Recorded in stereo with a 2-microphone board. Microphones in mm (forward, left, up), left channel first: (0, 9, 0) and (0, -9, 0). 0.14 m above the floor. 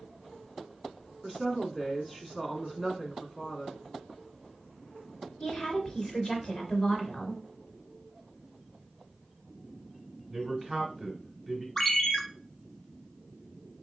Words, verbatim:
For several days, she saw almost nothing of her father. He had had a piece rejected at the vaudeville. They were captive. They be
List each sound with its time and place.
1.2 s a woman speaking: 5° left (ahead or behind), 1.1 m
5.4 s a woman speaking: 35° left (ahead or behind), 1.8 m
10.3 s a man speaking: 20° right (ahead or behind), 1.7 m
11.8 s a ringtone: 30° left (ahead or behind), 0.9 m